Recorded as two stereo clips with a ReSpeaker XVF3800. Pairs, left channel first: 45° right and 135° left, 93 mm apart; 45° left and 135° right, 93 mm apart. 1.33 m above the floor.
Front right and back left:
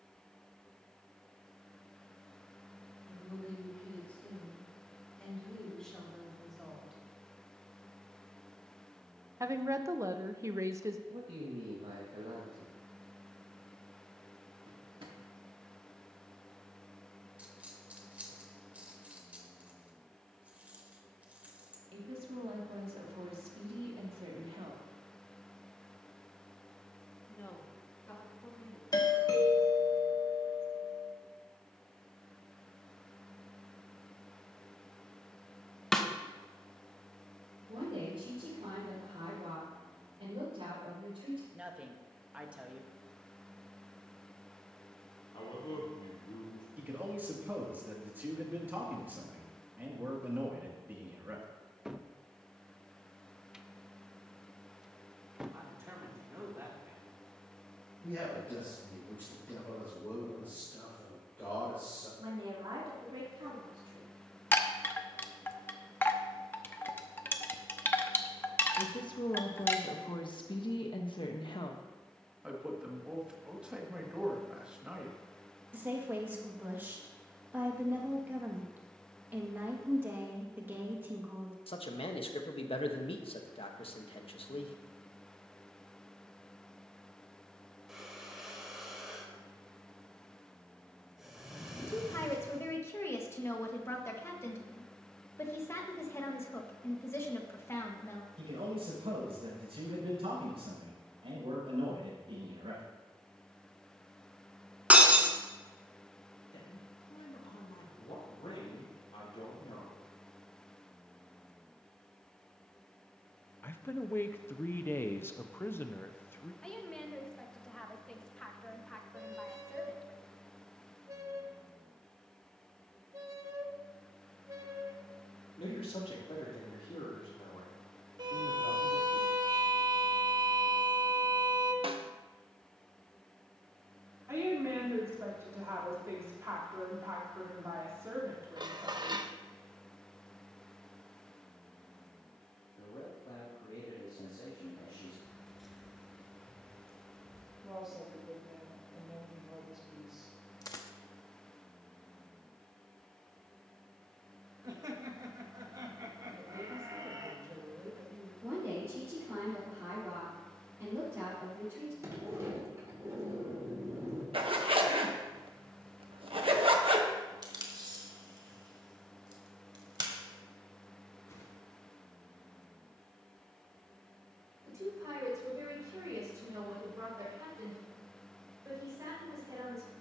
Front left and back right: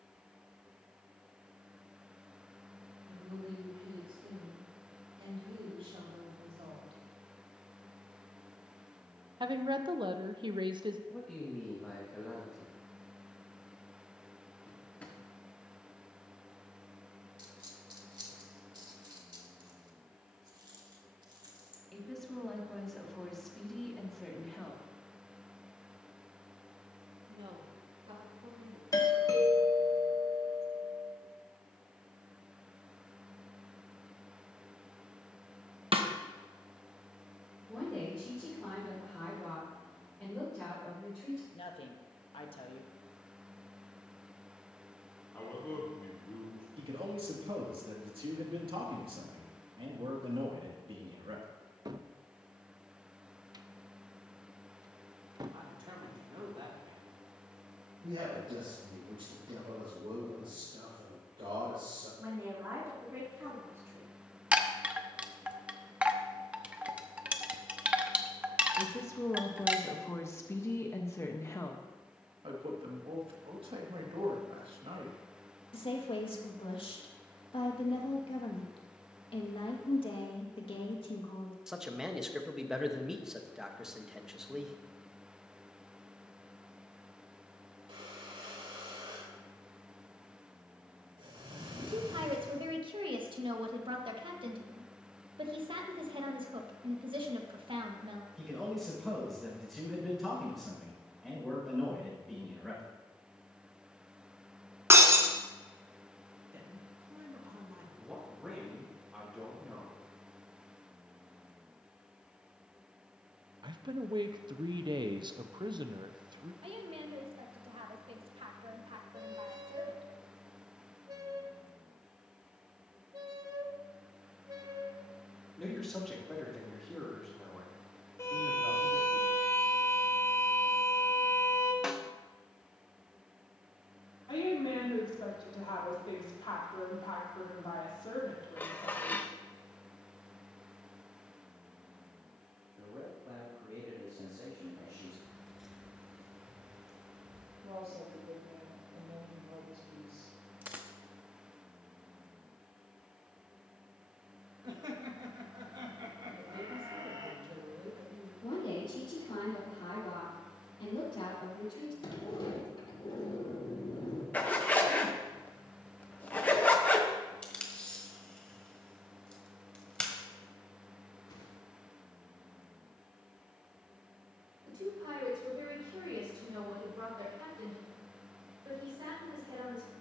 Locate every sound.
3.1 s a woman speaking: 115° right, 5.5 m; by 7.0 s 140° right, 2.5 m
9.4 s a woman speaking: 170° right, 0.8 m
11.1 s a man speaking: 130° left, 1.8 m
14.7 s a drawer: 120° left, 1.5 m
17.4 s a dropped coin: 155° right, 1.6 m
21.9 s a woman speaking: 130° left, 2.5 m
27.3 s a woman speaking: 115° right, 1.9 m
28.9 s a doorbell: 5° right, 2.0 m
35.9 s a snare drum: 130° right, 1.0 m
37.7 s a woman speaking: 140° left, 5.5 m
41.5 s a woman speaking: 55° left, 1.4 m
45.3 s a man speaking: 20° right, 4 m
46.8 s a man speaking: 155° right, 2.5 m
51.9 s a cupboard door: 145° right, 0.6 m
55.5 s a man speaking: 165° right, 3 m
58.0 s a man speaking: 120° right, 5.5 m
62.2 s a woman speaking: 165° left, 3 m
64.5 s a chime: 80° right, 0.8 m
68.8 s a woman speaking: 15° right, 1.1 m
72.4 s a man speaking: 145° right, 2 m
75.7 s a woman speaking: 65° left, 2 m
81.7 s a man speaking: 50° right, 1.2 m
87.9 s breathing: 140° right, 2 m
91.8 s a woman speaking: 110° right, 1.6 m
98.4 s a man speaking: 135° left, 6 m
104.9 s breaking glass: 165° right, 1.4 m
106.5 s a woman speaking: 70° right, 2 m
108.0 s a man speaking: 50° right, 5.5 m
113.6 s a man speaking: 110° right, 0.6 m
116.6 s a woman speaking: 125° right, 1.4 m
119.1 s a squeak: 175° right, 0.9 m
125.6 s a man speaking: 40° right, 3 m
128.2 s a violin: 100° left, 1.0 m
131.8 s a snare drum: 140° left, 0.7 m
134.3 s a woman speaking: 75° left, 3.5 m
138.6 s dishes clattering: 110° left, 0.7 m
142.8 s a man speaking: 80° right, 2.5 m
145.2 s footsteps: 5° left, 1.3 m; by 147.5 s 170° right, 3 m
147.6 s a woman speaking: 140° right, 2 m
150.6 s a dropped coin: 70° right, 0.9 m
154.6 s laughter: 175° right, 2.0 m
156.3 s a woman speaking: 170° right, 2 m
158.4 s a woman speaking: 70° left, 4 m
162.0 s a sliding door: 80° left, 2.5 m
164.3 s a zipper: 115° left, 1.1 m
167.4 s tape being pulled: 120° left, 1.7 m
171.3 s a whoosh: 10° left, 2 m
174.7 s a woman speaking: 170° right, 5.5 m